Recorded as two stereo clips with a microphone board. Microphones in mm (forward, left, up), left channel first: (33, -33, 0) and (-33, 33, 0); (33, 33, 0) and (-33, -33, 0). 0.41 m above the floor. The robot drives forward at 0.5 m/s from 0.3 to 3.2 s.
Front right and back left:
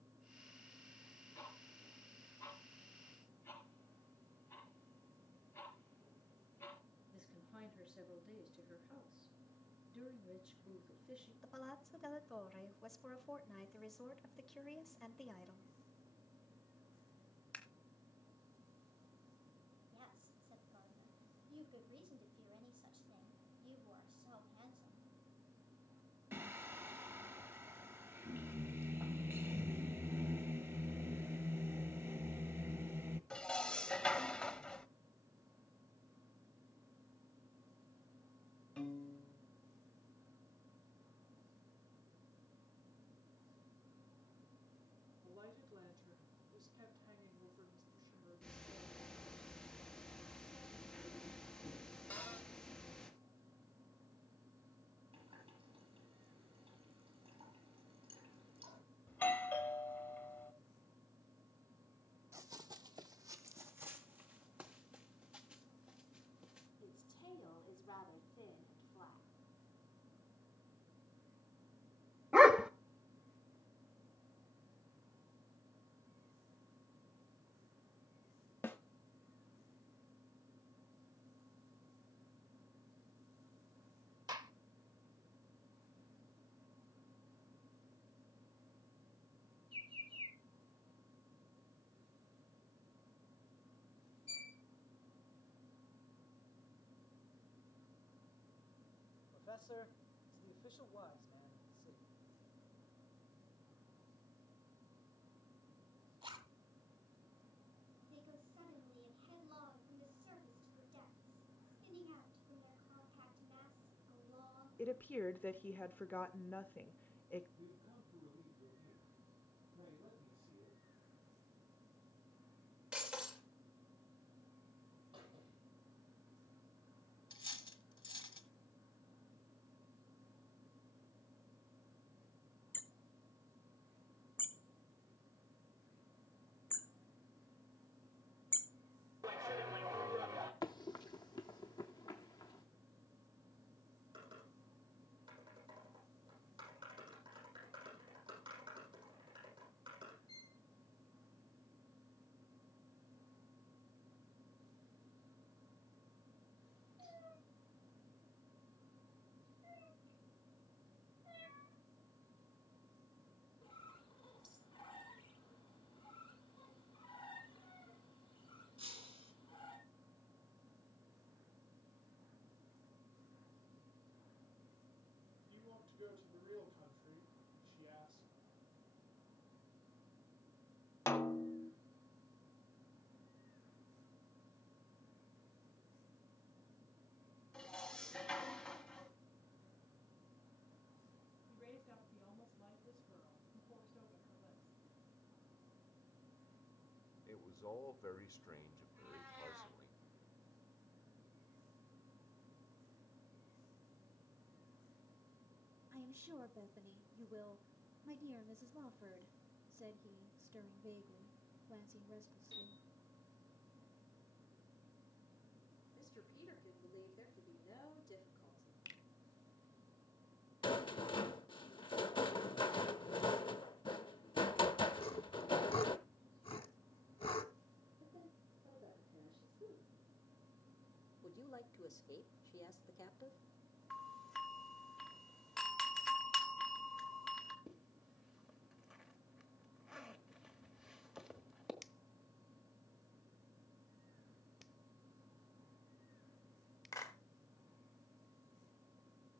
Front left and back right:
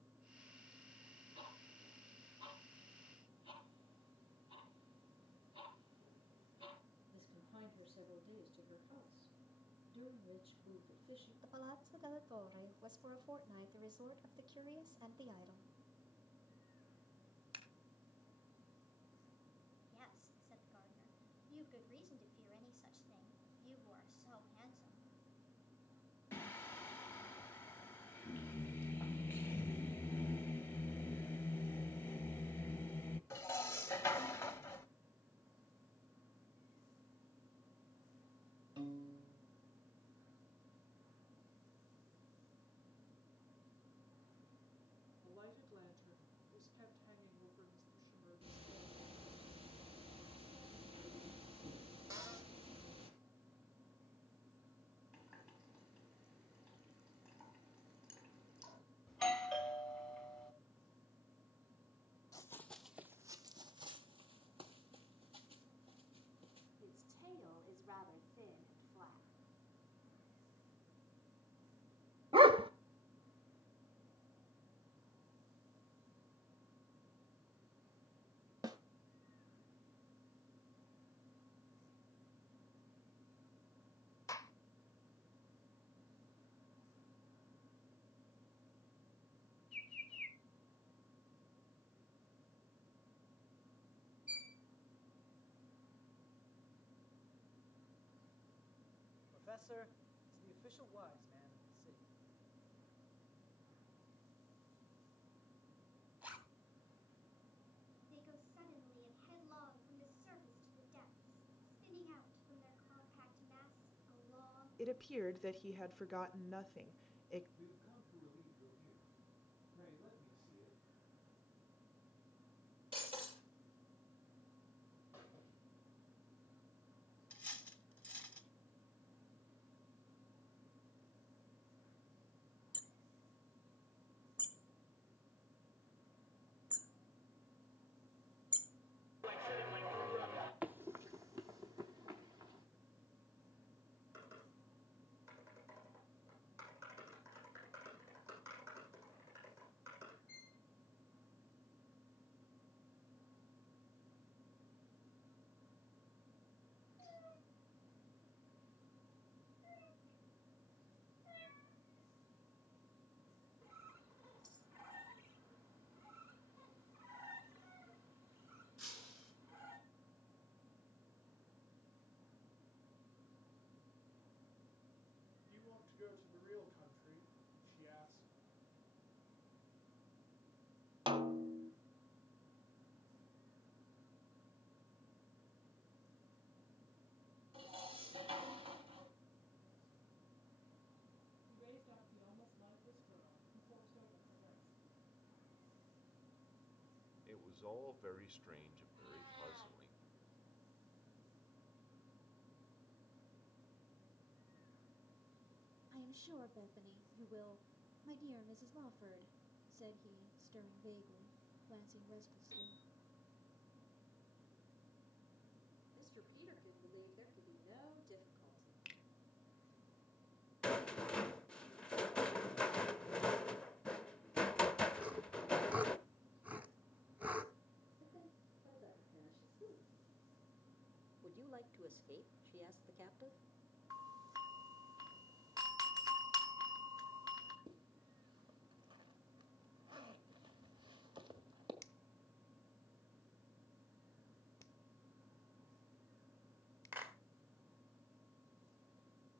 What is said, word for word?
This confined her several days to her house, during which Booth fishing. The Palazzo della Torre was for a fortnight the resort of the curious and the idle. Yes, said Gardiner, you've good reason to fear any such thing, you who are so handsome. A lighted lantern was kept hanging over Mister Shimerda's head. Its tail is rather thin and flat. Professor is the official wise man of the city. They go suddenly and headlong from the surface to the depths, spinning out from their compact mass a long... It appeared that he had forgotten nothing. It... We've come to relieve your view. Pray let me see it. Go to the real country, she asked. He raised up the almost lifeless girl and forced open her lips. It was all very strange and very puzzling. I am sure, Bethany, you will, my dear Missus Lawford, said he, stirring vaguely, glancing restlessly. Mister Peterkin believed there could be no difficulty. Let him finish his food. Would you like to escape? She asked the captive.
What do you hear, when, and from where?
1.4 s ticking: 100° right, 6 m; by 6.8 s 110° right, 6 m
7.1 s a woman speaking: 145° right, 6 m
11.4 s a woman speaking: 130° right, 1.8 m
17.5 s scissors: 120° right, 1.8 m
19.9 s a woman speaking: 140° left, 2 m
26.3 s singing: 95° left, 0.8 m
33.3 s dishes clattering: 25° left, 0.7 m
38.8 s a piano: 120° right, 1.9 m
45.2 s a woman speaking: 175° left, 4.5 m
48.4 s ticking: 130° right, 3.5 m
52.1 s a cupboard door: 105° right, 1.7 m
55.1 s a running tap: 145° left, 5.5 m
59.1 s a doorbell: 35° right, 1.2 m
62.3 s running footsteps: 85° left, 0.6 m; by 66.7 s 145° right, 3 m
66.8 s a woman speaking: 80° right, 4 m
72.3 s a dog barking: 145° right, 0.7 m
78.6 s a snare drum: 105° right, 1.2 m
84.3 s a gunshot: 95° left, 0.5 m
89.7 s a bird: 130° left, 3.5 m
94.3 s a violin: 55° right, 3 m
99.3 s a man speaking: 60° right, 1.6 m
106.2 s a zipper: 150° left, 1.8 m
108.1 s a woman speaking: 150° left, 4.5 m
114.8 s a woman speaking: 45° right, 0.7 m
117.6 s a man speaking: 150° left, 8.5 m
122.9 s breaking glass: 145° right, 6 m
125.1 s a squeak: 155° left, 7.5 m
127.3 s cutlery clinking: 25° right, 1.0 m
132.7 s hammering: 110° right, 1.1 m
139.2 s a clap: 170° left, 1.6 m
140.6 s running footsteps: 65° right, 0.5 m; by 142.7 s 90° right, 2 m
144.1 s typing on a keyboard: 160° left, 8 m
150.3 s a violin: 145° left, 9 m
157.0 s a cat meowing: 165° left, 9 m
163.6 s a squeak: 70° right, 4 m
168.8 s breaking glass: 135° left, 3.5 m
175.5 s a man speaking: 160° left, 7 m
181.1 s a snare drum: 105° right, 1.0 m
187.5 s dishes clattering: 125° right, 2 m
191.5 s a woman speaking: 125° right, 3.5 m
197.3 s a man speaking: 60° right, 1.1 m
198.9 s a cat meowing: 165° right, 2.5 m
205.9 s a woman speaking: 175° right, 1.5 m
212.5 s a piano: 165° left, 9.5 m
216.0 s a woman speaking: 90° right, 5.5 m
218.8 s a finger snap: 145° left, 1.3 m
220.6 s a rattle: 35° right, 0.6 m
225.0 s sawing: 60° right, 0.8 m
228.0 s a woman speaking: 170° left, 8 m
231.2 s a woman speaking: 80° right, 1.4 m
233.9 s a doorbell: 130° right, 2.0 m
237.7 s a zipper: 145° right, 1.3 m
241.8 s a finger snap: 45° left, 0.6 m
246.9 s a clap: 80° right, 1.6 m